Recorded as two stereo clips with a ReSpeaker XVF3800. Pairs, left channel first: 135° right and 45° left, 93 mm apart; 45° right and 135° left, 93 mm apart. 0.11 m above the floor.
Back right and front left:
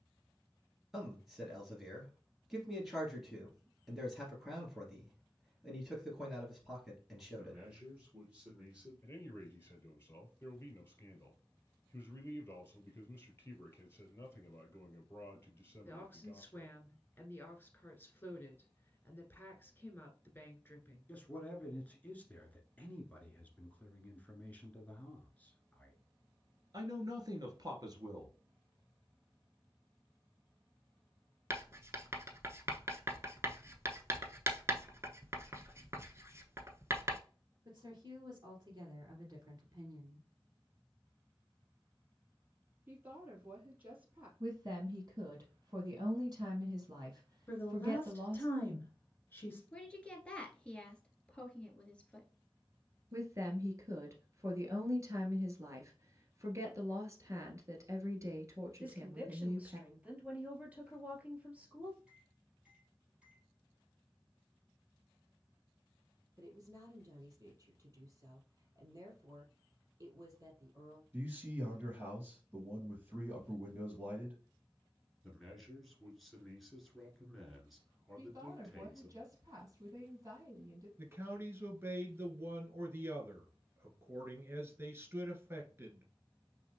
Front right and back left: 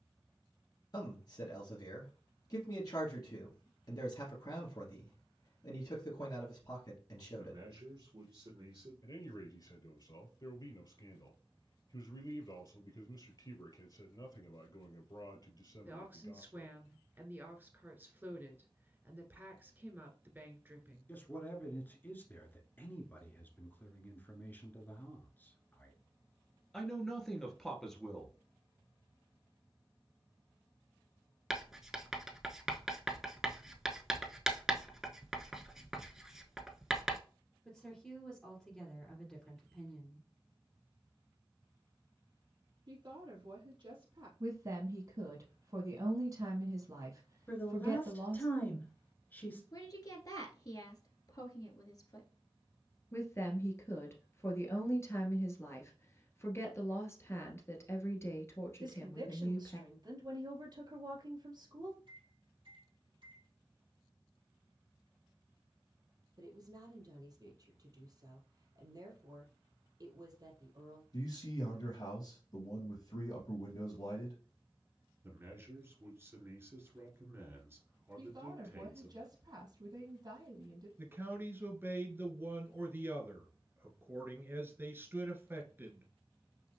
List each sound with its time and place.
0.9 s a man speaking: 40° right, 2 m
7.4 s a man speaking: 120° left, 2.5 m
9.0 s a man speaking: 75° right, 1.8 m
15.8 s a woman speaking: straight behind, 1.3 m
21.1 s a man speaking: 85° right, 1.3 m
26.7 s a man speaking: 40° left, 1.4 m
31.5 s writing: 55° left, 0.8 m
37.6 s a woman speaking: 35° left, 2.0 m
42.9 s a woman speaking: 115° left, 2.5 m
44.4 s a woman speaking: 90° left, 3 m
47.5 s a woman speaking: 95° right, 1.7 m
49.7 s a woman speaking: 60° right, 1.4 m
53.1 s a woman speaking: 5° left, 1.5 m
58.8 s a woman speaking: 115° left, 1.9 m
62.1 s a microwave: 120° left, 2.5 m
66.4 s a woman speaking: 95° left, 3 m
71.1 s a man speaking: 15° right, 2.5 m
75.2 s a man speaking: 135° left, 1.9 m
78.2 s a woman speaking: 100° left, 3.5 m
81.0 s a man speaking: 90° left, 1.3 m